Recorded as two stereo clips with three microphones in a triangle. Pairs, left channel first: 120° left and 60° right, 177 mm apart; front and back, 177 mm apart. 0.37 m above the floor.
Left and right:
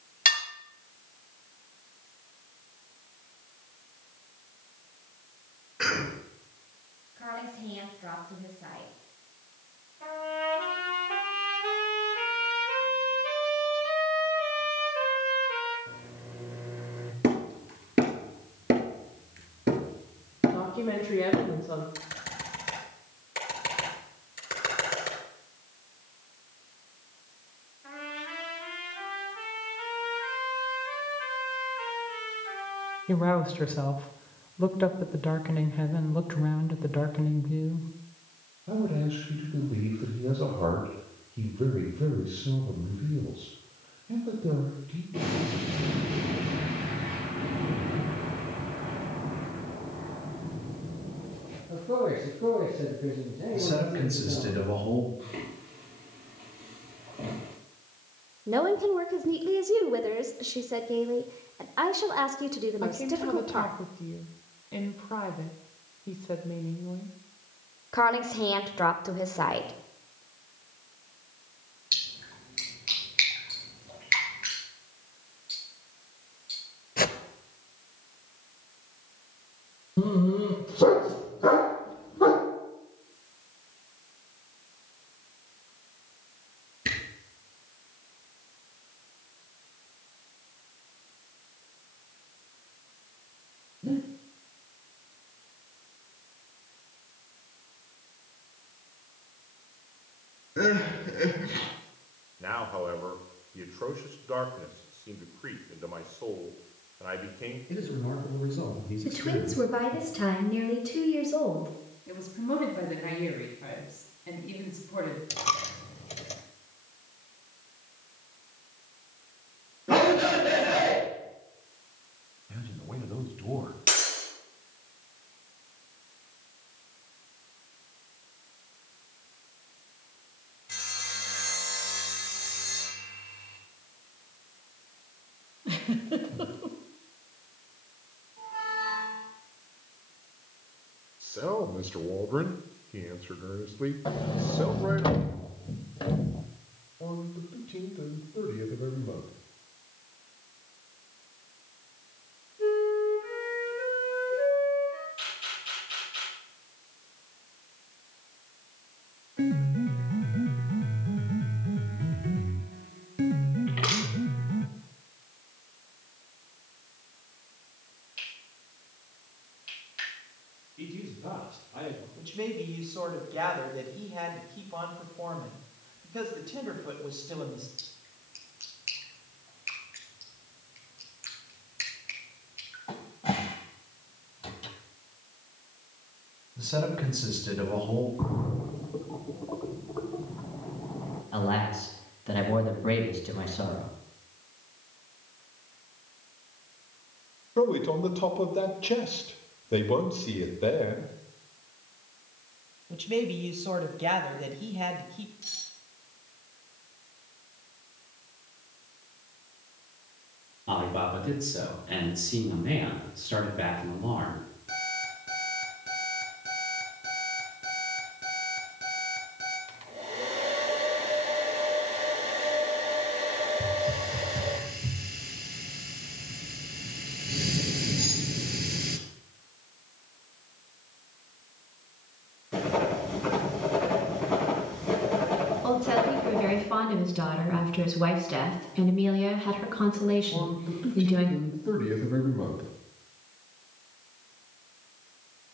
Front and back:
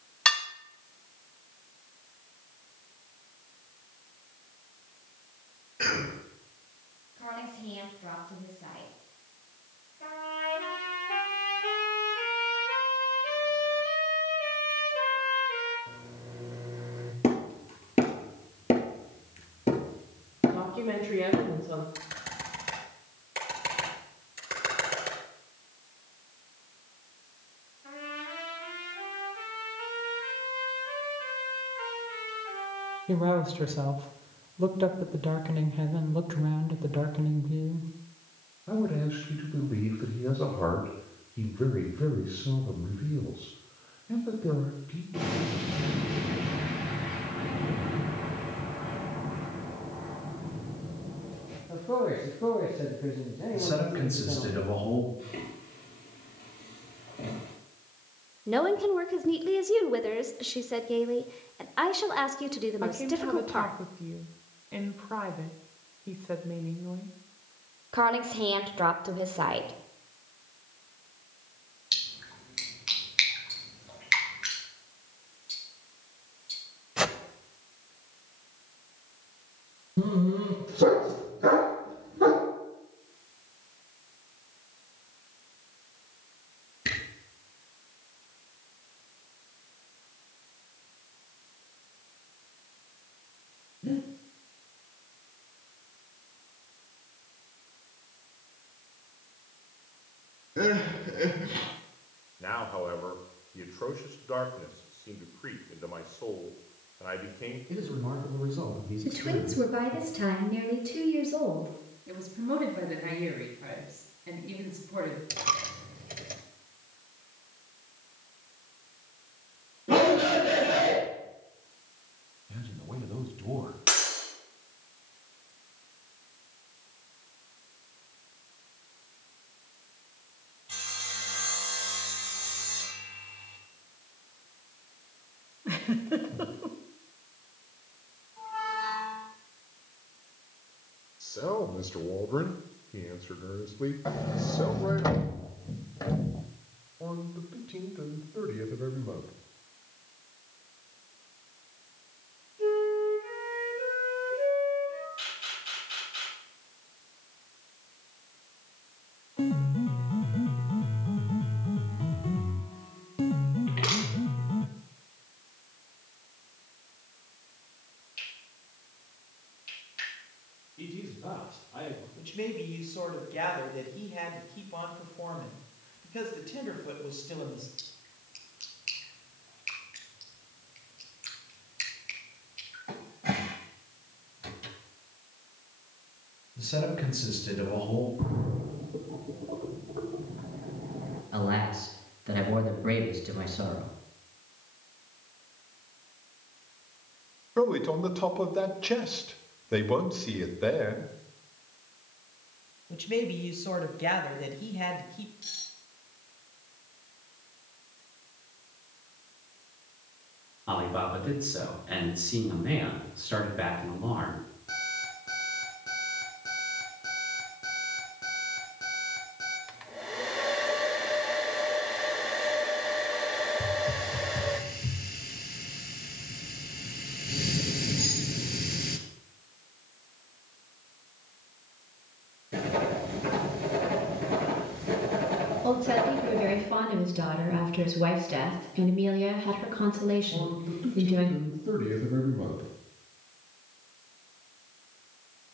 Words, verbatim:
Carling's hand dropped to his side. Documentary evidence of He roused herself, looked up at the darkening heaven, looked round at the darkening view. I would ask you to believe that he has a heart he very, very seldom reveals, and that there are deep... Of course, of course, said the prison. The setup consisted of a whole... No one can work as neatly as you, Withers, she said gaily, and I shall ask you to do the most difficult part. I came to have a talk with you, in private, he said meaningly. Carling's hand dropped to his side. Now, however, the atrocious darkness seemed to creep into my soul, and I became... It is a remarkable result of these The twins were by this time nearly two years old. It was promoted by the Nairi tribes, and even supported... Imagine the weight of those doors. Sell, Mister Waldron, he answered earnestly. Sell right on. On the fifteenth and thirtieth of every month. Which maybe you sort of gathered that he had to keep on performing, because the tenderfoot was still in the... The setup consisted of a whole... Alas, that I wore the bravest to my sorrow. Throw it on the top of that chest. They won't see it there. Which maybe you sort of gathered that he had to keep... Ali Baba did so, and seeing a man, started back in alarm. Of his daughter after his wife's death, and Amelia had her consolation in doing thirtieth of every month.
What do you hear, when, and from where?
0.2 s dishes clattering: 85° left, 1.3 m
5.8 s a cough: 145° right, 5 m
7.2 s a woman speaking: 45° right, 5 m
10.0 s a trumpet: 35° right, 6.5 m
15.9 s a microwave: 125° right, 1.0 m
17.2 s hammering: 50° right, 1.8 m
20.5 s a woman speaking: 175° left, 1.8 m
21.9 s typing on a keyboard: 150° left, 2.5 m
27.8 s a trumpet: 145° right, 5.5 m
33.1 s a woman speaking: 165° right, 1.1 m
38.7 s a man speaking: 70° right, 1.7 m
45.1 s an explosion: 90° right, 7.5 m
51.7 s a man speaking: 70° right, 2.5 m
53.5 s a man speaking: 75° right, 4.5 m
55.2 s footsteps: 40° right, 6.5 m; by 57.5 s 20° right, 7 m
58.5 s a woman speaking: 90° right, 0.8 m
62.8 s a woman speaking: 115° left, 0.9 m
67.9 s a woman speaking: 165° left, 0.9 m
71.9 s a splash: 95° right, 3.5 m
73.5 s ticking: 55° right, 6.5 m
77.0 s a whoosh: 95° left, 0.5 m
80.0 s a dog barking: straight behind, 2 m
86.8 s a camera shutter: 25° right, 3 m
93.8 s breathing: 5° left, 4 m
100.6 s crying: 140° left, 2 m
102.4 s a man speaking: 30° right, 1.3 m
107.7 s a man speaking: 135° left, 2 m
109.0 s a woman speaking: 150° right, 3.5 m
112.1 s a woman speaking: 160° left, 2.5 m
115.3 s a dropped coin: 160° left, 0.8 m
119.9 s a shout: 130° right, 5 m
122.5 s a man speaking: 135° right, 2 m
123.9 s breaking glass: 95° right, 5 m
130.7 s sawing: 130° left, 2 m
135.7 s a giggle: 105° right, 0.9 m
138.4 s a squeak: 85° right, 3 m
141.2 s a man speaking: straight ahead, 0.8 m
144.1 s a sliding door: 60° left, 0.7 m
147.0 s a man speaking: 105° left, 1.8 m
152.6 s a flute: 140° left, 3 m
155.2 s a camera shutter: 120° right, 6.5 m
159.4 s a piano: 60° right, 0.6 m
163.7 s crushing: 30° right, 3.5 m
168.2 s cutlery clinking: 30° right, 6.5 m
170.8 s a man speaking: 70° right, 6.5 m
172.2 s a man speaking: straight ahead, 2 m
177.8 s a splash: 135° right, 2.5 m
182.9 s a cupboard door: 170° left, 1.1 m
186.6 s a man speaking: 5° left, 3 m
188.2 s a splash: 170° right, 1.4 m
191.3 s a man speaking: 170° left, 3 m
197.6 s a man speaking: 95° left, 1.3 m
202.9 s a man speaking: 15° right, 1.5 m
205.4 s cutlery clinking: 170° right, 3 m
210.7 s a man speaking: 100° right, 6 m
214.7 s an alarm clock: 70° right, 2.5 m
219.7 s a hair dryer: 95° right, 1.6 m
223.6 s a hiss: 30° right, 1.0 m
228.0 s cutlery clinking: 80° right, 7 m
232.5 s writing: 155° right, 3.5 m
235.6 s a woman speaking: 145° right, 4 m
240.3 s a man speaking: 145° right, 2.5 m